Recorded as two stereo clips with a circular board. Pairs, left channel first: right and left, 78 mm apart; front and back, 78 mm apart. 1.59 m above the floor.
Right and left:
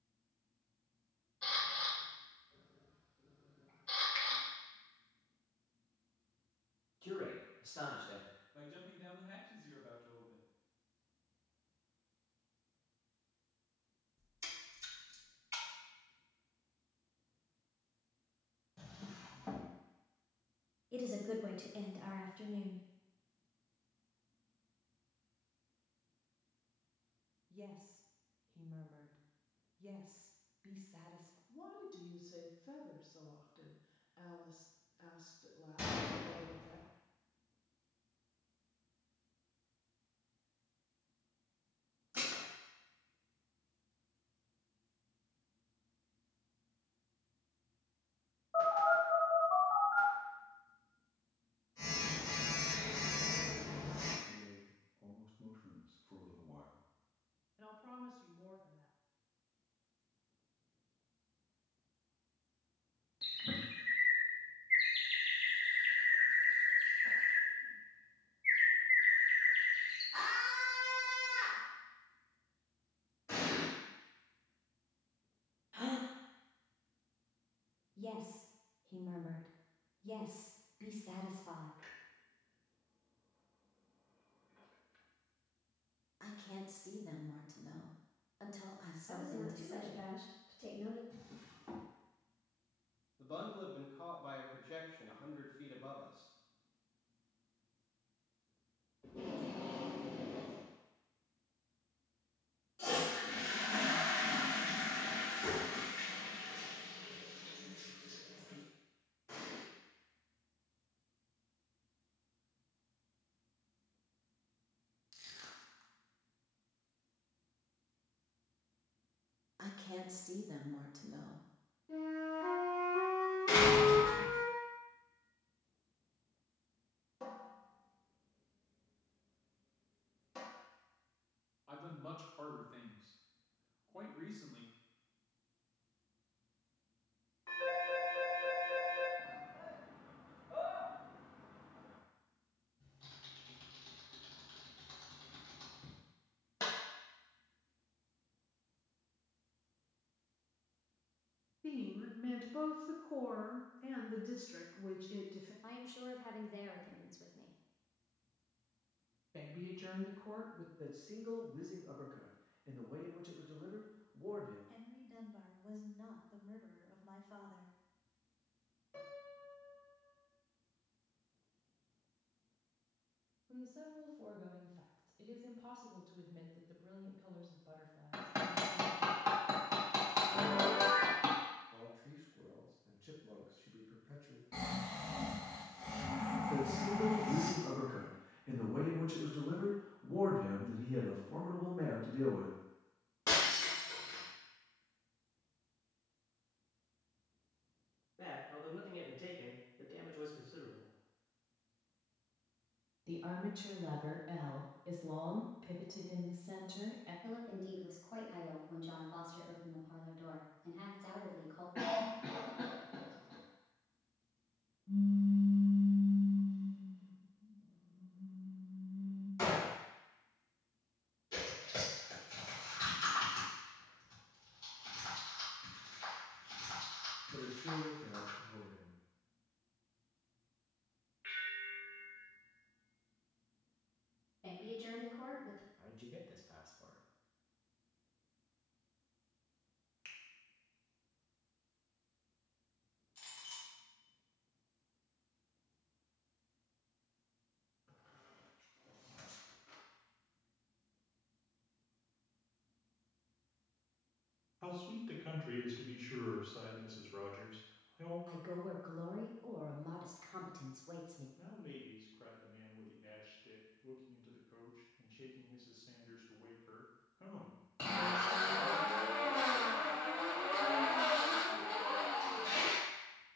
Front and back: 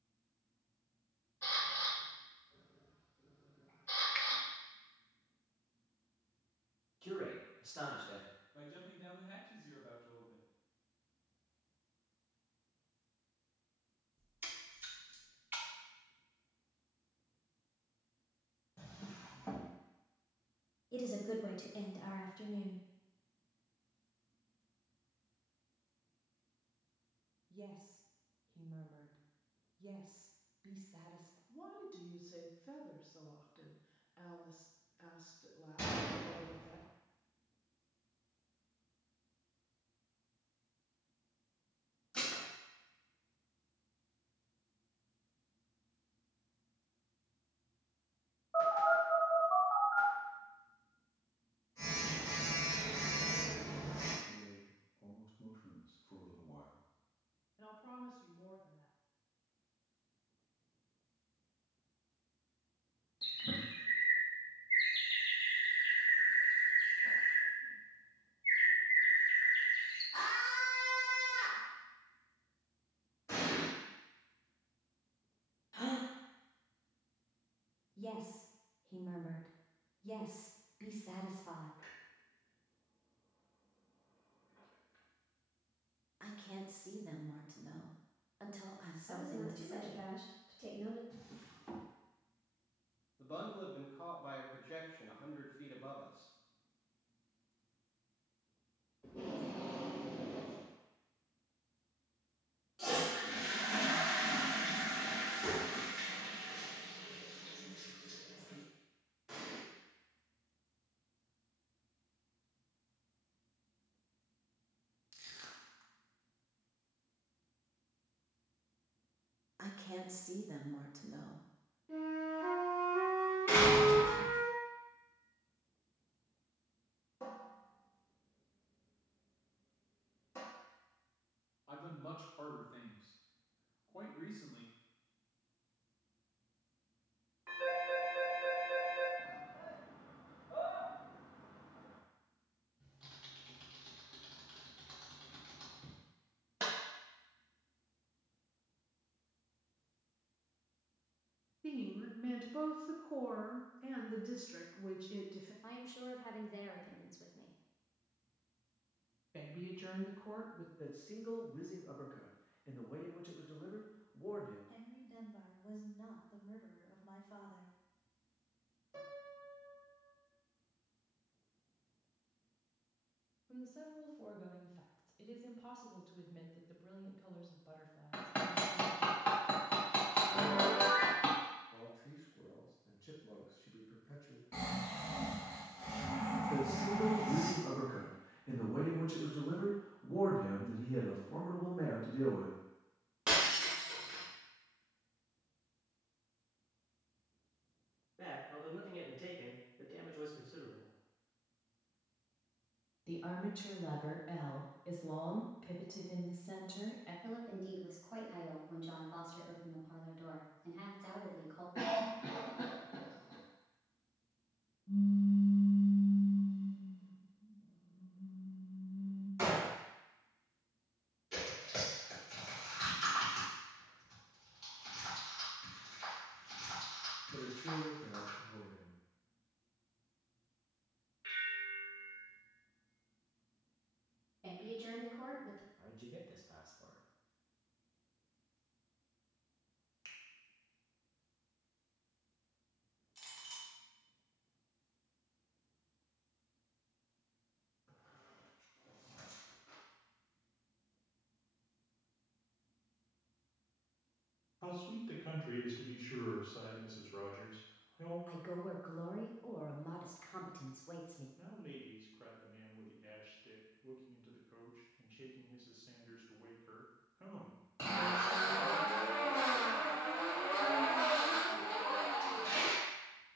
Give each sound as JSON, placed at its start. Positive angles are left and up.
{"t": 1.4, "sound": "a camera shutter", "azimuth_deg": -30, "distance_m": 1.3}
{"t": 4.2, "sound": "a finger snap", "azimuth_deg": -95, "distance_m": 0.5}
{"t": 7.0, "sound": "a man speaking", "azimuth_deg": -95, "distance_m": 1.8}
{"t": 8.5, "sound": "a man speaking", "azimuth_deg": -25, "distance_m": 1.2}
{"t": 14.2, "sound": "a splash", "azimuth_deg": 125, "distance_m": 0.5}
{"t": 18.8, "sound": "a drawer", "azimuth_deg": -10, "distance_m": 0.8}
{"t": 20.9, "sound": "a woman speaking", "azimuth_deg": 20, "distance_m": 0.7}
{"t": 27.5, "sound": "a woman speaking", "azimuth_deg": 160, "distance_m": 0.6}
{"t": 31.5, "sound": "a woman speaking", "azimuth_deg": -70, "distance_m": 0.9}
{"t": 35.8, "sound": "a gunshot", "azimuth_deg": 45, "distance_m": 1.6}
{"t": 42.1, "sound": "dishes clattering", "azimuth_deg": 65, "distance_m": 0.6}
{"t": 48.5, "sound": "a phone buzzing", "azimuth_deg": -50, "distance_m": 1.8}
{"t": 54.2, "sound": "a man speaking", "azimuth_deg": 15, "distance_m": 0.8}
{"t": 57.6, "sound": "a woman speaking", "azimuth_deg": 10, "distance_m": 0.9}
{"t": 63.2, "sound": "a bird", "azimuth_deg": 10, "distance_m": 0.6}
{"t": 70.1, "sound": "a scream", "azimuth_deg": 10, "distance_m": 1.5}
{"t": 73.3, "sound": "an explosion", "azimuth_deg": -45, "distance_m": 1.9}
{"t": 75.7, "sound": "a gasp", "azimuth_deg": 30, "distance_m": 0.6}
{"t": 78.0, "sound": "a woman speaking", "azimuth_deg": -75, "distance_m": 1.1}
{"t": 81.8, "sound": "a clunk", "azimuth_deg": 10, "distance_m": 1.6}
{"t": 86.2, "sound": "a woman speaking", "azimuth_deg": -115, "distance_m": 0.7}
{"t": 89.1, "sound": "a woman speaking", "azimuth_deg": -115, "distance_m": 1.3}
{"t": 91.1, "sound": "a drawer", "azimuth_deg": 95, "distance_m": 0.9}
{"t": 93.2, "sound": "a man speaking", "azimuth_deg": -60, "distance_m": 0.8}
{"t": 99.0, "sound": "tape being pulled", "azimuth_deg": -55, "distance_m": 1.6}
{"t": 102.8, "sound": "a toilet flushing", "azimuth_deg": -95, "distance_m": 1.1}
{"t": 109.3, "sound": "an explosion", "azimuth_deg": -100, "distance_m": 1.2}
{"t": 115.1, "sound": "crushing", "azimuth_deg": 130, "distance_m": 0.6}
{"t": 119.6, "sound": "a woman speaking", "azimuth_deg": 125, "distance_m": 0.5}
{"t": 121.9, "sound": "a flute", "azimuth_deg": -105, "distance_m": 0.9}
{"t": 123.5, "sound": "a door slam", "azimuth_deg": -60, "distance_m": 1.6}
{"t": 127.2, "sound": "a cupboard door", "azimuth_deg": 0, "distance_m": 1.1}
{"t": 131.7, "sound": "a man speaking", "azimuth_deg": -5, "distance_m": 1.1}
{"t": 137.5, "sound": "a phone ringing", "azimuth_deg": -120, "distance_m": 1.7}
{"t": 139.2, "sound": "a shout", "azimuth_deg": 0, "distance_m": 0.7}
{"t": 142.8, "sound": "typing on a keyboard", "azimuth_deg": -105, "distance_m": 1.0}
{"t": 146.6, "sound": "a clap", "azimuth_deg": -125, "distance_m": 1.1}
{"t": 151.6, "sound": "a woman speaking", "azimuth_deg": -125, "distance_m": 0.5}
{"t": 155.6, "sound": "a woman speaking", "azimuth_deg": -45, "distance_m": 0.6}
{"t": 159.3, "sound": "a woman speaking", "azimuth_deg": 120, "distance_m": 0.9}
{"t": 160.8, "sound": "a man speaking", "azimuth_deg": 70, "distance_m": 0.8}
{"t": 164.7, "sound": "a woman speaking", "azimuth_deg": 5, "distance_m": 1.2}
{"t": 168.9, "sound": "a piano", "azimuth_deg": -150, "distance_m": 0.6}
{"t": 173.5, "sound": "a woman speaking", "azimuth_deg": 85, "distance_m": 0.9}
{"t": 178.1, "sound": "hammering", "azimuth_deg": 65, "distance_m": 0.7}
{"t": 180.3, "sound": "a piano", "azimuth_deg": -80, "distance_m": 1.5}
{"t": 181.7, "sound": "a man speaking", "azimuth_deg": 40, "distance_m": 1.1}
{"t": 184.5, "sound": "snoring", "azimuth_deg": -55, "distance_m": 1.6}
{"t": 186.5, "sound": "a man speaking", "azimuth_deg": -40, "distance_m": 1.1}
{"t": 193.3, "sound": "breaking glass", "azimuth_deg": -105, "distance_m": 1.2}
{"t": 198.2, "sound": "a man speaking", "azimuth_deg": -90, "distance_m": 1.9}
{"t": 203.1, "sound": "a woman speaking", "azimuth_deg": 70, "distance_m": 0.8}
{"t": 207.2, "sound": "a woman speaking", "azimuth_deg": -110, "distance_m": 1.6}
{"t": 211.8, "sound": "a cough", "azimuth_deg": -30, "distance_m": 0.8}
{"t": 214.9, "sound": "a pop", "azimuth_deg": -5, "distance_m": 0.6}
{"t": 219.4, "sound": "a gunshot", "azimuth_deg": -130, "distance_m": 1.3}
{"t": 221.3, "sound": "tearing paper", "azimuth_deg": -90, "distance_m": 2.0}
{"t": 227.3, "sound": "a man speaking", "azimuth_deg": -15, "distance_m": 1.2}
{"t": 231.2, "sound": "a bell", "azimuth_deg": 155, "distance_m": 0.6}
{"t": 234.4, "sound": "a woman speaking", "azimuth_deg": -115, "distance_m": 1.6}
{"t": 235.8, "sound": "a man speaking", "azimuth_deg": 170, "distance_m": 0.6}
{"t": 240.1, "sound": "a finger snap", "azimuth_deg": -30, "distance_m": 0.6}
{"t": 243.2, "sound": "a clink", "azimuth_deg": -95, "distance_m": 1.0}
{"t": 247.9, "sound": "a squeak", "azimuth_deg": -30, "distance_m": 1.8}
{"t": 254.6, "sound": "a man speaking", "azimuth_deg": 5, "distance_m": 1.3}
{"t": 258.3, "sound": "a woman speaking", "azimuth_deg": 65, "distance_m": 0.7}
{"t": 261.4, "sound": "a man speaking", "azimuth_deg": -110, "distance_m": 0.9}
{"t": 267.8, "sound": "a zipper", "azimuth_deg": -40, "distance_m": 1.7}
{"t": 272.2, "sound": "a dropped coin", "azimuth_deg": -55, "distance_m": 1.9}